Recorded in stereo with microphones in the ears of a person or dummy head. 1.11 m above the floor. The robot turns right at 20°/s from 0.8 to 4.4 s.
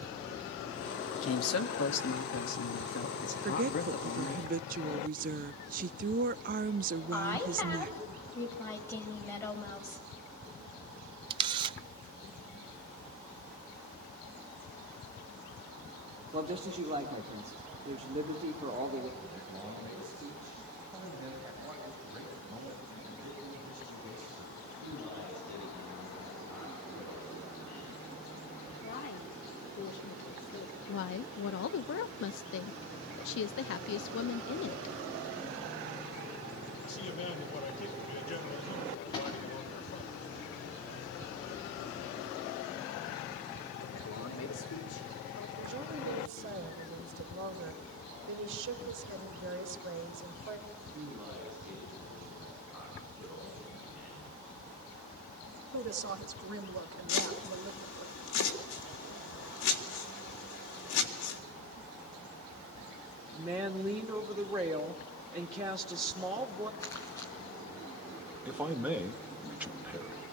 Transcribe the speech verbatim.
Came so close to my face and I felt his Forgetful of her habitual reserve, she threw her arms around I his have, neck. Replied Danny Meadow Mouse. Well, just as you like, my prince. There's liberty for all the wicked. Why, what all the world must think. She is the happiest woman in it. See a man with what I take to be a general riding along her front. Long made a speech. Jordan waited silent an instant longer. Then he shook his head in various ways and finally. Hoda saw his grim look and laughed malignantly. Man leaned over the rail and cast a small book. If I may, returned Harry,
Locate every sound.
1.1 s a man speaking: 80° left, 2.5 m; by 4.5 s 150° left, 2.5 m
3.5 s a woman speaking: 50° right (ahead or behind), 0.6 m
7.1 s a woman speaking: 10° left (ahead or behind), 5 m
11.3 s a camera shutter: 30° right (ahead or behind), 0.6 m
16.3 s a man speaking: 35° right (ahead or behind), 2.5 m
19.2 s a man speaking: 25° right (ahead or behind), 7 m
24.6 s a man speaking: 5° left (ahead or behind), 9.5 m
28.8 s a woman speaking: 40° left (ahead or behind), 3 m
30.9 s a woman speaking: 70° left (ahead or behind), 0.5 m
36.8 s a man speaking: 35° left (ahead or behind), 4.5 m
39.1 s a cupboard door: 20° left (ahead or behind), 8.5 m
43.8 s a man speaking: 70° left (ahead or behind), 3 m
45.6 s a woman speaking: 65° right (ahead or behind), 3 m
50.7 s a man speaking: 5° right (ahead or behind), 10 m
55.7 s a woman speaking: 80° right, 2.5 m
57.1 s chopping: 60° left (ahead or behind), 3.5 m
63.3 s a woman speaking: 15° right (ahead or behind), 2.0 m
66.8 s crumpling: 15° left (ahead or behind), 5 m
68.5 s a man speaking: 10° right (ahead or behind), 1.8 m